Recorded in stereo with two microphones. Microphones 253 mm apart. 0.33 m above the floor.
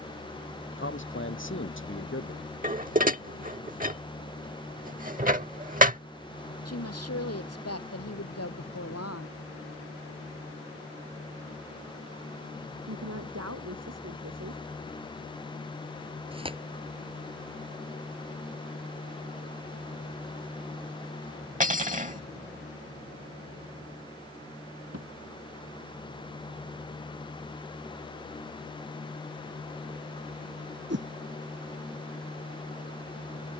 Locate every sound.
0.8 s a man speaking: 50° left (ahead or behind)
2.6 s dishes clattering: 35° right (ahead or behind)
6.7 s a woman speaking: 70° left (ahead or behind)
12.9 s a woman speaking: 75° right (ahead or behind)
16.3 s tearing paper: 20° right (ahead or behind)
21.6 s cutlery clinking: 30° right (ahead or behind)
24.9 s a thud: 70° right (ahead or behind)
30.9 s a whoosh: 45° right (ahead or behind)